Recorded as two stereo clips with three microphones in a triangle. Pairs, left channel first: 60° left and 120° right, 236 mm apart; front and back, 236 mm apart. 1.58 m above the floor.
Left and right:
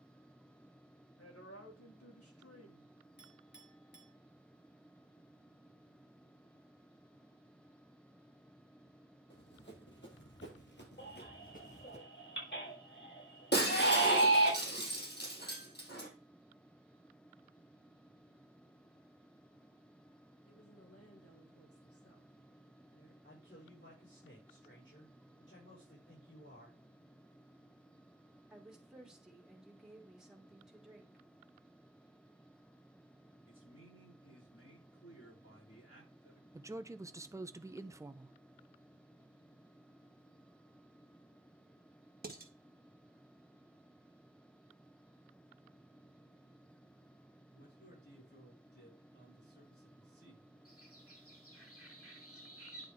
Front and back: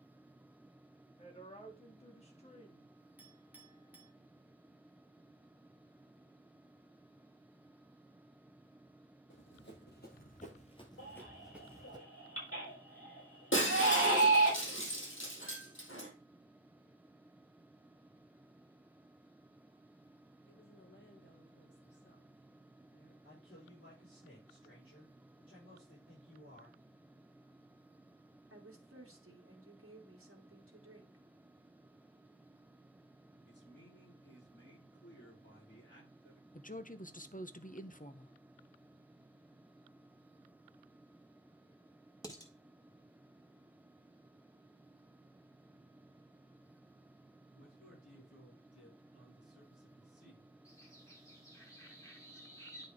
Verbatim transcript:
Head her out into the street. I'd kill you like a snake, stranger, which I mostly think you are. I was thirsty, and you gave me something to drink. Its meaning is made clear by the act of... But Georgie was disposed to be informal. What your Diego did on the surface of the sea.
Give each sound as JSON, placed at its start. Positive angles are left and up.
{"t": 1.2, "sound": "a woman speaking", "azimuth_deg": 65, "distance_m": 2.5}
{"t": 3.2, "sound": "a clink", "azimuth_deg": 95, "distance_m": 2.5}
{"t": 9.3, "sound": "running footsteps", "azimuth_deg": 25, "distance_m": 3.5}
{"t": 11.0, "sound": "a baby crying", "azimuth_deg": 20, "distance_m": 4.0}
{"t": 13.5, "sound": "breaking glass", "azimuth_deg": 20, "distance_m": 3.0}
{"t": 20.5, "sound": "a woman speaking", "azimuth_deg": 45, "distance_m": 2.5}
{"t": 23.2, "sound": "a man speaking", "azimuth_deg": 25, "distance_m": 5.0}
{"t": 28.5, "sound": "a woman speaking", "azimuth_deg": 155, "distance_m": 2.0}
{"t": 33.5, "sound": "a man speaking", "azimuth_deg": 40, "distance_m": 7.0}
{"t": 36.5, "sound": "a woman speaking", "azimuth_deg": -45, "distance_m": 0.7}
{"t": 42.2, "sound": "dishes clattering", "azimuth_deg": -75, "distance_m": 1.6}
{"t": 47.5, "sound": "a man speaking", "azimuth_deg": 15, "distance_m": 5.0}
{"t": 50.6, "sound": "a bird", "azimuth_deg": 75, "distance_m": 3.0}